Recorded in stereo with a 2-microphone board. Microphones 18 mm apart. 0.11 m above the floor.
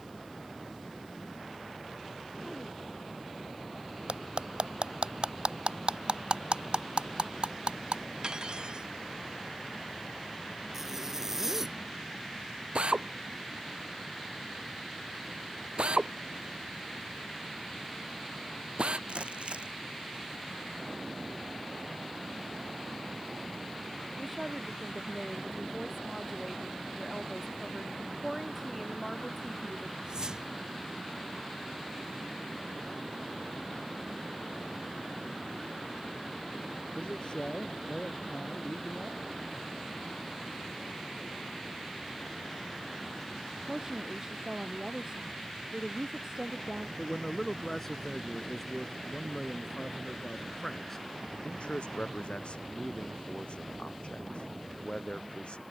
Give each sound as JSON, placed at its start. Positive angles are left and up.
{"t": 4.1, "sound": "cutlery clinking", "side_deg": -55}
{"t": 8.2, "sound": "cutlery clinking", "side_deg": -40}
{"t": 10.7, "sound": "a zipper", "side_deg": -20}
{"t": 12.8, "sound": "a drill", "side_deg": -60}
{"t": 19.1, "sound": "crumpling", "side_deg": -75}
{"t": 24.2, "sound": "a woman speaking", "side_deg": -5}
{"t": 30.0, "sound": "a whoosh", "side_deg": -40}
{"t": 37.0, "sound": "a man speaking", "side_deg": 55}
{"t": 43.7, "sound": "a woman speaking", "side_deg": -30}
{"t": 47.0, "sound": "a man speaking", "side_deg": 20}
{"t": 51.4, "sound": "a man speaking", "side_deg": 70}